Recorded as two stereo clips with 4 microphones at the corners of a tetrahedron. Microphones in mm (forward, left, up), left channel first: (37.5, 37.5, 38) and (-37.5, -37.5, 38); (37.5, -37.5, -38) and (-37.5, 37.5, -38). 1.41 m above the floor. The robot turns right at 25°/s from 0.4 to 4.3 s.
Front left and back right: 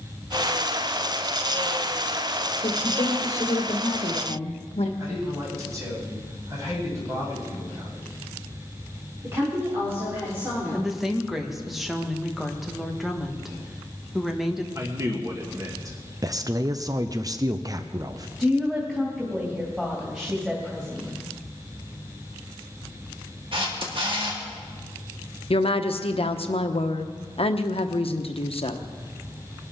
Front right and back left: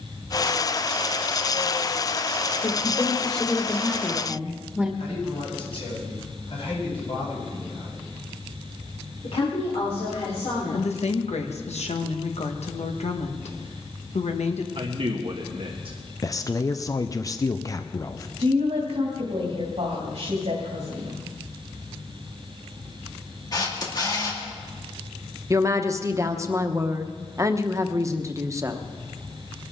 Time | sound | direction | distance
2.6 | a woman speaking | straight ahead | 1.5 m
5.0 | a man speaking | 75° right | 9 m
9.2 | a woman speaking | 70° right | 4 m
10.7 | a woman speaking | 45° right | 1.5 m
14.8 | a man speaking | 170° left | 1.3 m
16.2 | a man speaking | 90° right | 0.6 m
18.4 | a woman speaking | 145° left | 2.5 m
23.5 | a camera shutter | 95° right | 2.5 m
25.5 | a woman speaking | 75° left | 1.1 m